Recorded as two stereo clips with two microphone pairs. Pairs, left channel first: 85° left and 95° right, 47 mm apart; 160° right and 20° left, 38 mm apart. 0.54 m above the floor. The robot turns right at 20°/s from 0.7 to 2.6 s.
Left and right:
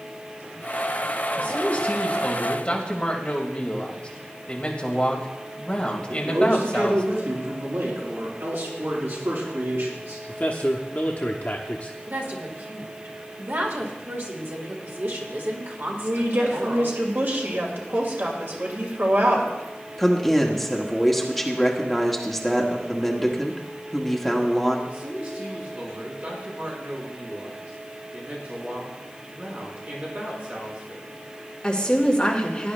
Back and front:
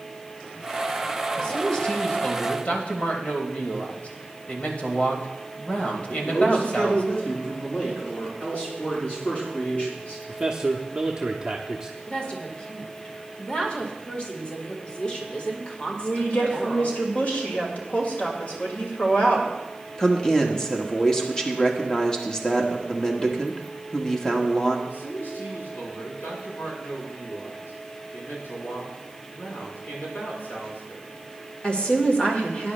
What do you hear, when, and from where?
1.4 s a man speaking: 125° left, 2 m; by 7.0 s 150° left, 2 m
6.1 s a man speaking: 110° right, 4.5 m
10.3 s a man speaking: 85° left, 0.8 m
12.1 s a woman speaking: 105° right, 2 m
16.0 s a woman speaking: 115° right, 2.5 m
20.0 s a woman speaking: 170° left, 1.2 m
24.9 s a man speaking: 140° right, 5.5 m
31.6 s a woman speaking: 150° left, 2 m